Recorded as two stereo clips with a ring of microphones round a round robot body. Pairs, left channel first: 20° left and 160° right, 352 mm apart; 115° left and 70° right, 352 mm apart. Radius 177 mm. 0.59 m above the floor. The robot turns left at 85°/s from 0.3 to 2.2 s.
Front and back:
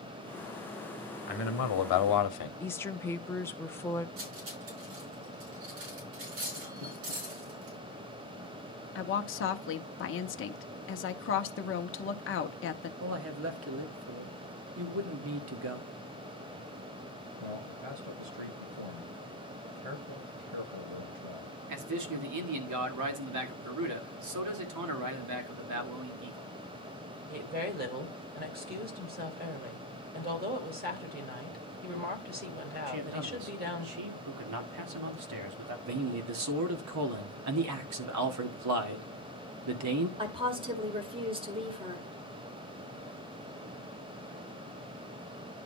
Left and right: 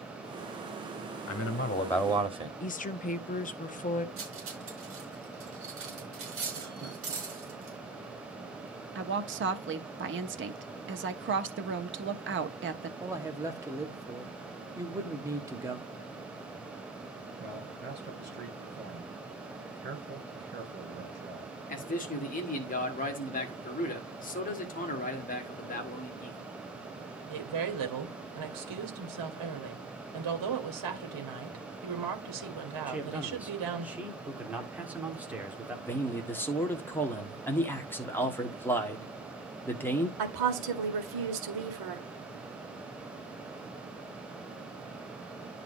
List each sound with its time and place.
1.3 s a man speaking: 85° left, 1.4 m; by 2.5 s 5° left, 1.4 m
2.6 s a woman speaking: 95° left, 0.6 m
4.2 s cutlery clinking: 120° right, 4.5 m
8.9 s a woman speaking: 20° right, 0.9 m
13.0 s a man speaking: 145° right, 1.3 m
17.4 s a man speaking: 130° right, 8.5 m
21.7 s a man speaking: 175° left, 2.0 m
27.3 s a woman speaking: 95° right, 2.5 m
32.9 s a man speaking: 155° right, 1.9 m
35.9 s a man speaking: 165° right, 1.5 m
40.2 s a woman speaking: 80° right, 2.0 m